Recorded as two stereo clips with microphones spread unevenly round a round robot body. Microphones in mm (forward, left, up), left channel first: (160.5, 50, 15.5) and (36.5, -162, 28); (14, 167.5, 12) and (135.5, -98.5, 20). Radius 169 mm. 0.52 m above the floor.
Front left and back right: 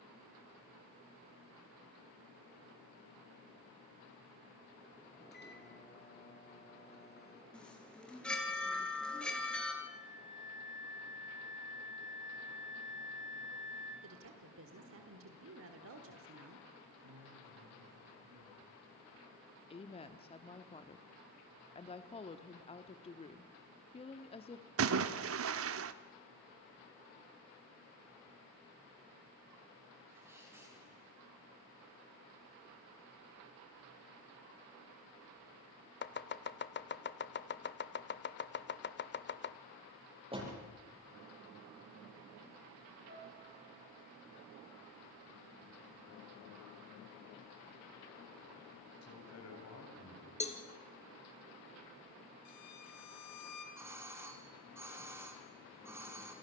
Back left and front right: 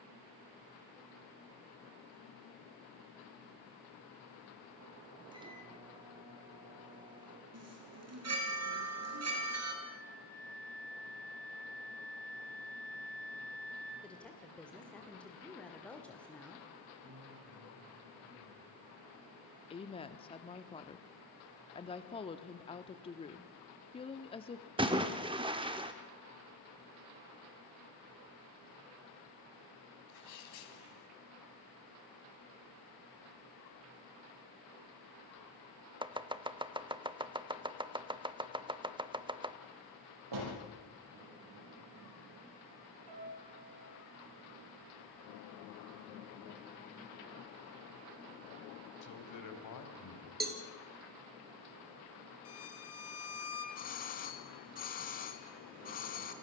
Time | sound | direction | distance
5.3 | a microwave | 10° left | 4 m
7.5 | a chime | 25° right | 4.5 m
9.8 | a flute | 55° right | 8 m
14.0 | a woman speaking | 160° right | 1.5 m
17.0 | a man speaking | 125° right | 5 m
19.7 | a woman speaking | 70° left | 1.0 m
24.8 | a splash | 140° right | 0.8 m
30.1 | a sneeze | 155° left | 4.5 m
36.0 | chopping | 10° left | 1.1 m
40.3 | a door slam | 50° right | 9.5 m
43.1 | a piano | 70° right | 4 m
49.0 | a man speaking | 95° left | 4 m
50.4 | a cowbell | 5° right | 3 m
52.5 | a violin | 75° left | 3.5 m
53.8 | a doorbell | 160° left | 1.9 m